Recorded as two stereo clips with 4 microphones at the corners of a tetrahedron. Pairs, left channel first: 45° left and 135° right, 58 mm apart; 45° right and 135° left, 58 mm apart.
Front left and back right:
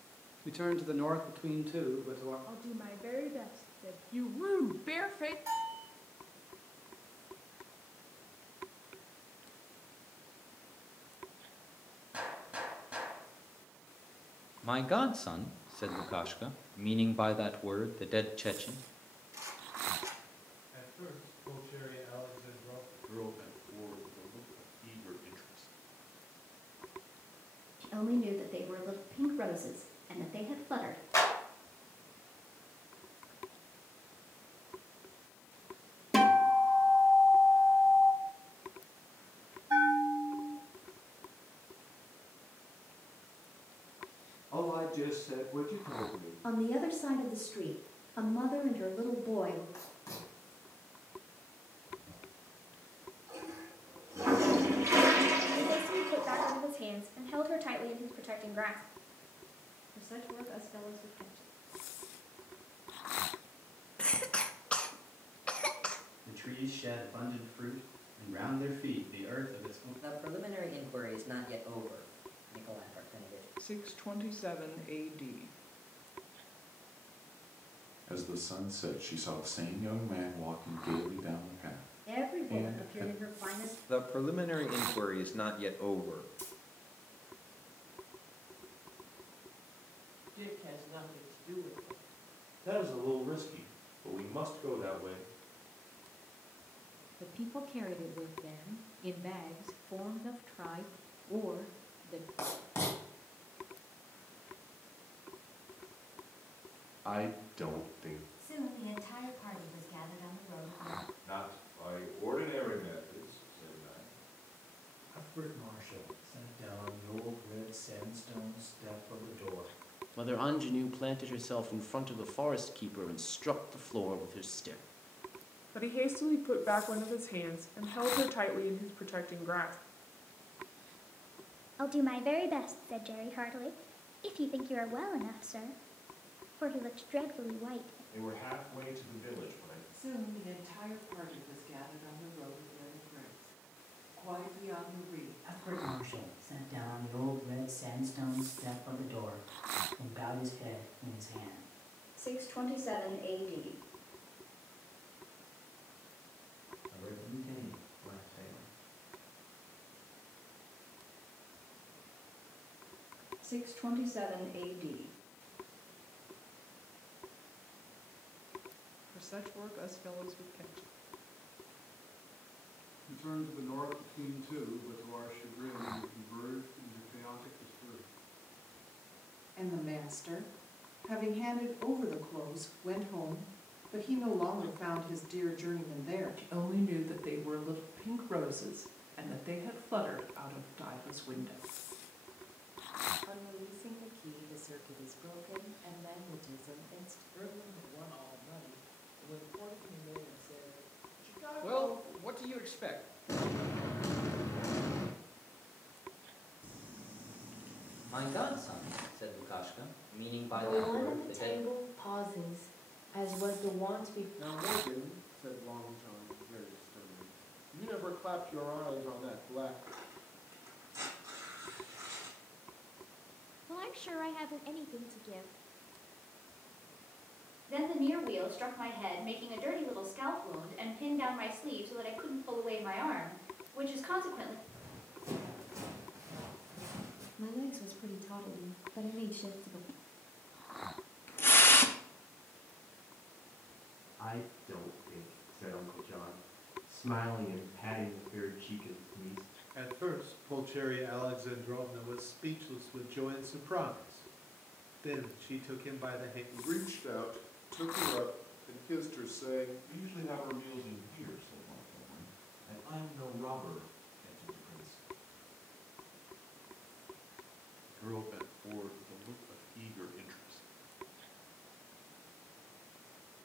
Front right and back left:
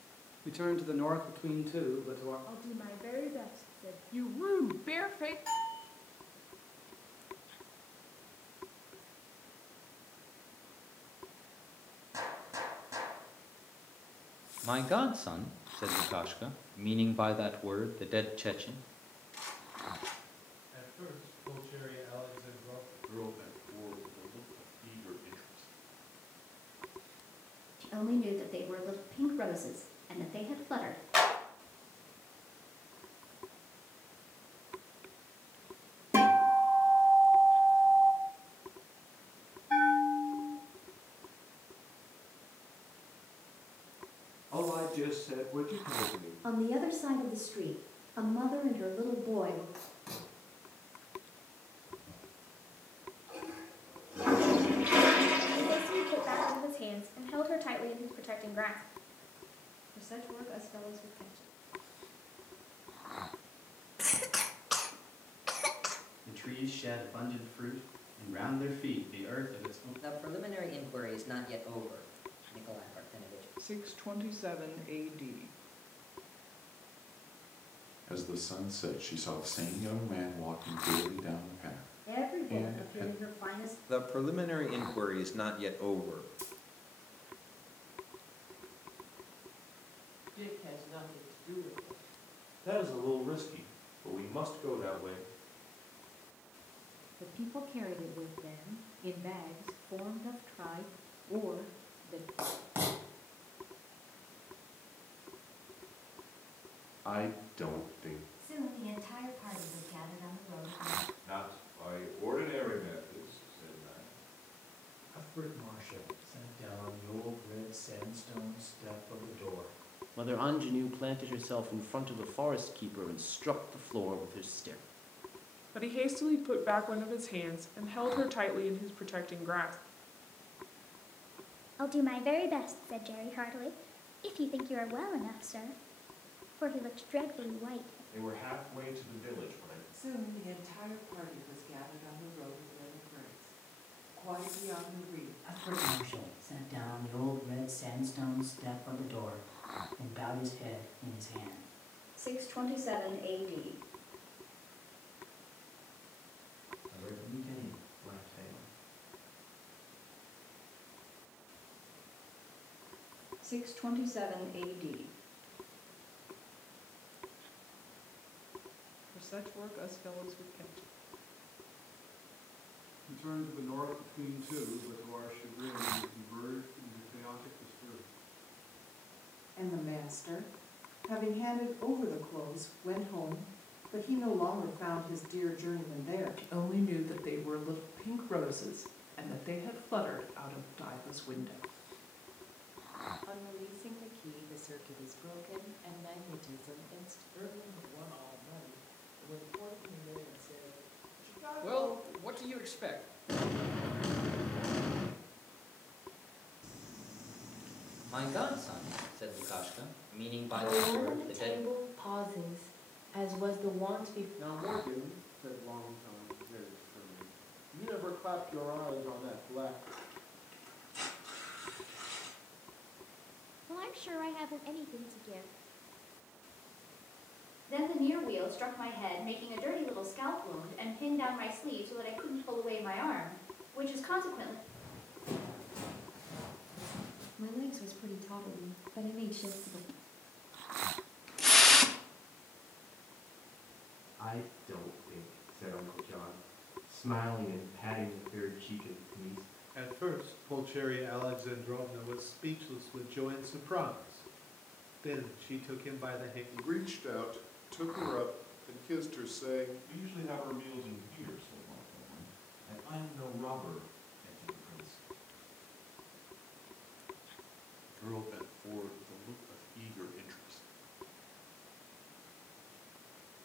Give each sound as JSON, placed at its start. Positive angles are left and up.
{"t": 0.5, "sound": "a man speaking", "azimuth_deg": 90, "distance_m": 0.6}
{"t": 2.5, "sound": "a woman speaking", "azimuth_deg": -80, "distance_m": 0.7}
{"t": 4.1, "sound": "a woman speaking", "azimuth_deg": -25, "distance_m": 0.5}
{"t": 5.5, "sound": "a bell", "azimuth_deg": -115, "distance_m": 3.0}
{"t": 12.1, "sound": "a gunshot", "azimuth_deg": 160, "distance_m": 1.3}
{"t": 14.6, "sound": "a man speaking", "azimuth_deg": 110, "distance_m": 0.6}
{"t": 19.3, "sound": "a rattle", "azimuth_deg": -120, "distance_m": 2.5}
{"t": 20.7, "sound": "a man speaking", "azimuth_deg": 70, "distance_m": 1.9}
{"t": 22.9, "sound": "a man speaking", "azimuth_deg": 140, "distance_m": 1.2}
{"t": 27.8, "sound": "a woman speaking", "azimuth_deg": -135, "distance_m": 0.9}
{"t": 31.1, "sound": "a clap", "azimuth_deg": 50, "distance_m": 2.0}
{"t": 36.1, "sound": "a guitar", "azimuth_deg": 135, "distance_m": 1.4}
{"t": 39.7, "sound": "a bell", "azimuth_deg": -115, "distance_m": 2.0}
{"t": 44.5, "sound": "a man speaking", "azimuth_deg": 45, "distance_m": 3.5}
{"t": 46.4, "sound": "a woman speaking", "azimuth_deg": 90, "distance_m": 1.0}
{"t": 49.7, "sound": "writing", "azimuth_deg": 45, "distance_m": 3.5}
{"t": 51.9, "sound": "a toilet flushing", "azimuth_deg": -160, "distance_m": 2.0}
{"t": 55.5, "sound": "a woman speaking", "azimuth_deg": -95, "distance_m": 1.0}
{"t": 60.0, "sound": "a woman speaking", "azimuth_deg": 25, "distance_m": 1.1}
{"t": 64.0, "sound": "a cough", "azimuth_deg": 50, "distance_m": 0.6}
{"t": 66.2, "sound": "a man speaking", "azimuth_deg": -130, "distance_m": 3.0}
{"t": 70.0, "sound": "a man speaking", "azimuth_deg": -135, "distance_m": 1.2}
{"t": 73.6, "sound": "a woman speaking", "azimuth_deg": 95, "distance_m": 0.8}
{"t": 78.1, "sound": "a man speaking", "azimuth_deg": -120, "distance_m": 1.0}
{"t": 82.1, "sound": "a woman speaking", "azimuth_deg": -60, "distance_m": 1.0}
{"t": 83.9, "sound": "a man speaking", "azimuth_deg": 30, "distance_m": 0.7}
{"t": 86.4, "sound": "a dropped coin", "azimuth_deg": 90, "distance_m": 1.7}
{"t": 90.3, "sound": "a woman speaking", "azimuth_deg": -135, "distance_m": 3.5}
{"t": 92.7, "sound": "a man speaking", "azimuth_deg": -140, "distance_m": 2.0}
{"t": 97.2, "sound": "a woman speaking", "azimuth_deg": 145, "distance_m": 0.6}
{"t": 102.4, "sound": "writing", "azimuth_deg": 85, "distance_m": 1.9}
{"t": 107.0, "sound": "a man speaking", "azimuth_deg": -70, "distance_m": 1.1}
{"t": 108.4, "sound": "a woman speaking", "azimuth_deg": 65, "distance_m": 4.0}
{"t": 111.2, "sound": "a man speaking", "azimuth_deg": 75, "distance_m": 3.5}
{"t": 115.1, "sound": "a man speaking", "azimuth_deg": -155, "distance_m": 1.9}
{"t": 120.2, "sound": "a woman speaking", "azimuth_deg": 115, "distance_m": 0.7}
{"t": 125.8, "sound": "a woman speaking", "azimuth_deg": 45, "distance_m": 0.7}
{"t": 131.8, "sound": "a woman speaking", "azimuth_deg": -175, "distance_m": 0.5}
{"t": 138.1, "sound": "a man speaking", "azimuth_deg": 65, "distance_m": 3.5}
{"t": 139.9, "sound": "a woman speaking", "azimuth_deg": 180, "distance_m": 1.6}
{"t": 145.4, "sound": "a man speaking", "azimuth_deg": -130, "distance_m": 3.0}
{"t": 152.2, "sound": "a woman speaking", "azimuth_deg": 90, "distance_m": 3.0}
{"t": 156.9, "sound": "a man speaking", "azimuth_deg": 50, "distance_m": 3.0}
{"t": 163.4, "sound": "a woman speaking", "azimuth_deg": -155, "distance_m": 1.0}
{"t": 169.1, "sound": "a woman speaking", "azimuth_deg": -75, "distance_m": 0.7}
{"t": 173.1, "sound": "a man speaking", "azimuth_deg": 75, "distance_m": 4.0}
{"t": 179.6, "sound": "a woman speaking", "azimuth_deg": -45, "distance_m": 1.2}
{"t": 186.4, "sound": "a woman speaking", "azimuth_deg": -95, "distance_m": 1.1}
{"t": 193.3, "sound": "a woman speaking", "azimuth_deg": -155, "distance_m": 0.9}
{"t": 197.3, "sound": "a woman speaking", "azimuth_deg": 105, "distance_m": 1.6}
{"t": 201.6, "sound": "a man speaking", "azimuth_deg": 35, "distance_m": 0.8}
{"t": 203.3, "sound": "an explosion", "azimuth_deg": 35, "distance_m": 1.4}
{"t": 206.6, "sound": "crumpling", "azimuth_deg": -165, "distance_m": 0.9}
{"t": 208.1, "sound": "a man speaking", "azimuth_deg": 50, "distance_m": 1.6}
{"t": 210.5, "sound": "a woman speaking", "azimuth_deg": 70, "distance_m": 1.8}
{"t": 214.4, "sound": "a man speaking", "azimuth_deg": 140, "distance_m": 1.3}
{"t": 219.8, "sound": "tearing paper", "azimuth_deg": -130, "distance_m": 3.0}
{"t": 223.7, "sound": "a woman speaking", "azimuth_deg": 95, "distance_m": 0.6}
{"t": 227.7, "sound": "a woman speaking", "azimuth_deg": -85, "distance_m": 1.8}
{"t": 234.7, "sound": "running footsteps", "azimuth_deg": -100, "distance_m": 2.5}
{"t": 237.4, "sound": "a woman speaking", "azimuth_deg": 10, "distance_m": 1.0}
{"t": 239.9, "sound": "a splash", "azimuth_deg": 40, "distance_m": 0.5}
{"t": 244.2, "sound": "a man speaking", "azimuth_deg": 15, "distance_m": 2.0}
{"t": 249.8, "sound": "a man speaking", "azimuth_deg": -175, "distance_m": 1.2}
{"t": 256.5, "sound": "a man speaking", "azimuth_deg": 45, "distance_m": 1.3}
{"t": 259.9, "sound": "a man speaking", "azimuth_deg": 70, "distance_m": 4.0}
{"t": 262.8, "sound": "a man speaking", "azimuth_deg": -150, "distance_m": 3.5}
{"t": 267.9, "sound": "a man speaking", "azimuth_deg": -150, "distance_m": 1.0}